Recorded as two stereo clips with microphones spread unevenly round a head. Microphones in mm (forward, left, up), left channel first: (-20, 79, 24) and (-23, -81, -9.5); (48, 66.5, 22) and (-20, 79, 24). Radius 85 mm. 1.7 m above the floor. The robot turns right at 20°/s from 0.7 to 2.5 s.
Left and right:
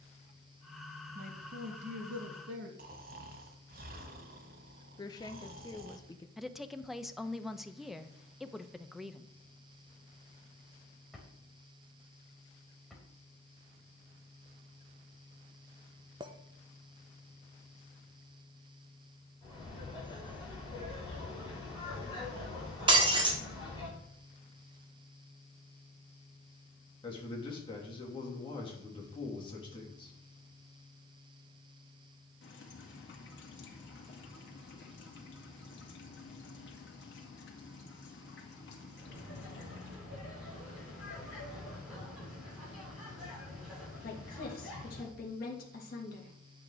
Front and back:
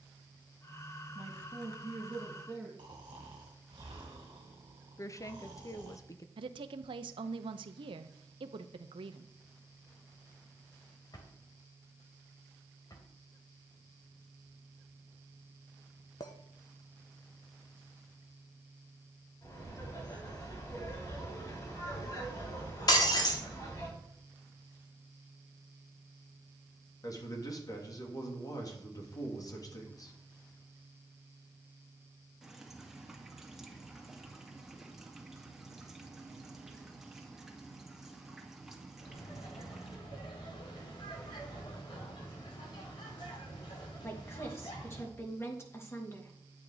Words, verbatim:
My poor dear little fairy. Grushenka too was beginning. Had it taken place only once a year, it would have been a grievance. As for the dispatches, it wasn't wise for them to fool with such things. Like cliffs which have been rent asunder.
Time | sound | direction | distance
1.1 | a man speaking | 130° right | 2.5 m
2.8 | snoring | 130° right | 1.7 m
5.0 | a woman speaking | 30° left | 0.9 m
6.4 | a woman speaking | straight behind | 0.8 m
11.1 | a drawer | 10° left | 2 m
16.2 | a clink | 20° right | 0.8 m
19.4 | laughter | 25° left | 7.5 m
22.9 | breaking glass | 20° right | 1.6 m
27.0 | a man speaking | 25° left | 3.5 m
32.4 | dripping | 85° left | 2 m
39.0 | laughter | 5° right | 6.5 m
44.0 | a woman speaking | 45° left | 3.5 m